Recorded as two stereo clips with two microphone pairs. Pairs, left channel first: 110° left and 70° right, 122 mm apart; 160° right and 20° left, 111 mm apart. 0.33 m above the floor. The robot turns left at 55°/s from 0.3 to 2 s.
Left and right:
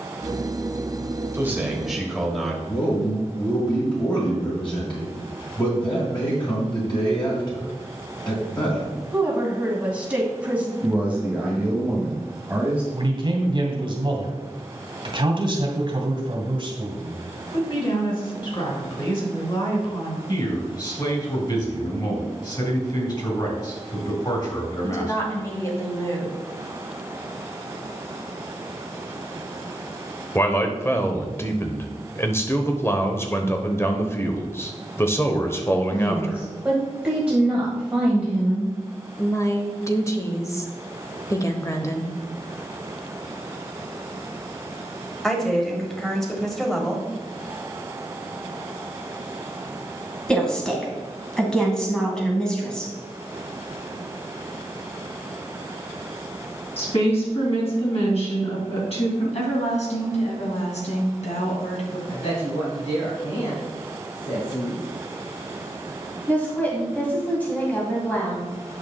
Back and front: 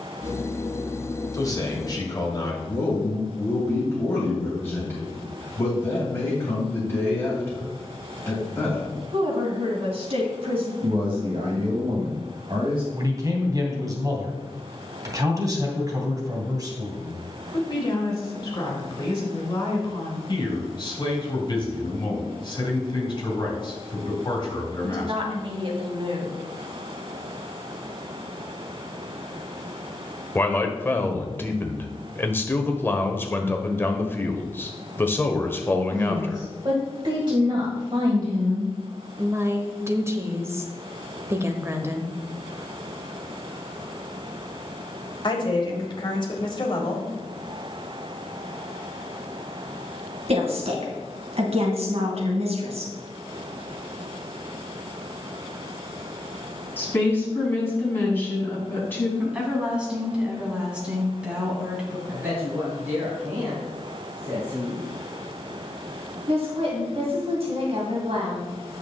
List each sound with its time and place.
1.3 s a man speaking: 125° right, 1.8 m; by 2.6 s 165° right, 1.8 m
2.7 s a man speaking: 140° left, 2.5 m
9.1 s a woman speaking: 5° left, 2.5 m
10.8 s a man speaking: 5° left, 2 m
12.9 s a man speaking: 30° right, 2 m
17.5 s a woman speaking: 150° left, 3.5 m
20.3 s a man speaking: 160° left, 3 m
24.8 s a woman speaking: 45° left, 2 m
30.4 s a man speaking: 150° left, 1.0 m
35.9 s a woman speaking: 5° left, 1.7 m
39.2 s a woman speaking: 70° left, 1.0 m
45.2 s a woman speaking: 165° right, 1.7 m
50.3 s a woman speaking: 25° left, 2.5 m
56.8 s a woman speaking: 135° left, 3 m
59.2 s a woman speaking: 100° left, 2.5 m
62.1 s a man speaking: 95° left, 3 m
66.3 s a woman speaking: 35° left, 2 m